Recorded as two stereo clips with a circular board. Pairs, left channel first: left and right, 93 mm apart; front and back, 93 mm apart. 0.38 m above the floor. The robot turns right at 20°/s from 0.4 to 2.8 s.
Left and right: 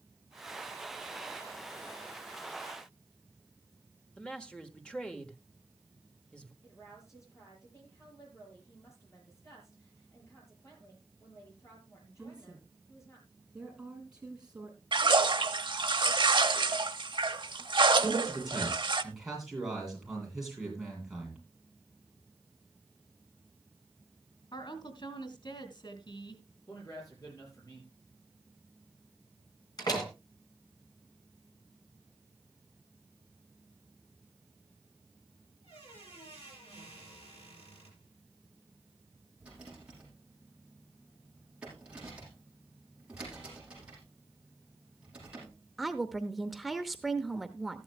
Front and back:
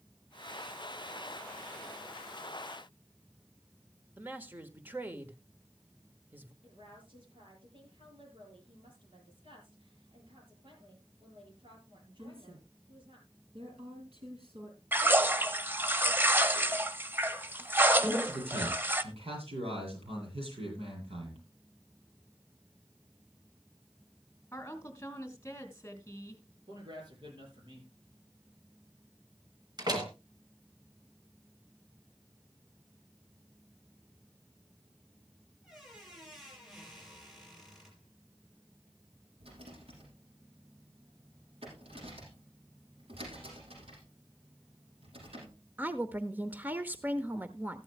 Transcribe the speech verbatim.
The master is betrayed. His It roused his pride to think how liberally he must have been discussed, and consequently, when Lady Throckmorton joined them, he was not. There are two sorts. Turn to the text and cast your eyes upon the history of mankind. Our Uncle John is dead, said he. Phonographs are good enough for me. I will bring the entire spring home at once.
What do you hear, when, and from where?
4.2 s a man speaking: 155° left, 1.2 m
6.6 s a woman speaking: 150° left, 8 m
12.2 s a woman speaking: 170° right, 8 m
14.9 s a splash: 115° right, 0.8 m
18.0 s a man speaking: 175° right, 9.5 m
24.5 s a woman speaking: 65° left, 3 m
26.7 s a man speaking: 145° left, 8.5 m
29.8 s a door slam: 140° left, 3 m
35.6 s a squeak: 90° left, 5 m
39.4 s a rattle: 170° right, 5.5 m
45.8 s a woman speaking: 175° right, 0.8 m